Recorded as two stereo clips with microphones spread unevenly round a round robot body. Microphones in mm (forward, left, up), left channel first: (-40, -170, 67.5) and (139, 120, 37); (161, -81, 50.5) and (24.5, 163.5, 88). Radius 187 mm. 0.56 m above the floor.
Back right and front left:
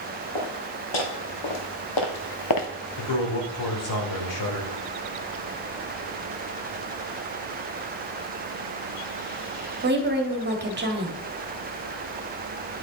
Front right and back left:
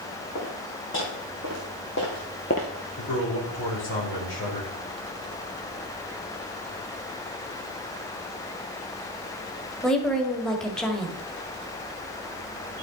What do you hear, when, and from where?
0.3 s footsteps: 120° right, 4 m; by 2.7 s 135° right, 0.7 m
3.0 s a man speaking: 100° right, 2.5 m
9.8 s a woman speaking: 20° left, 1.7 m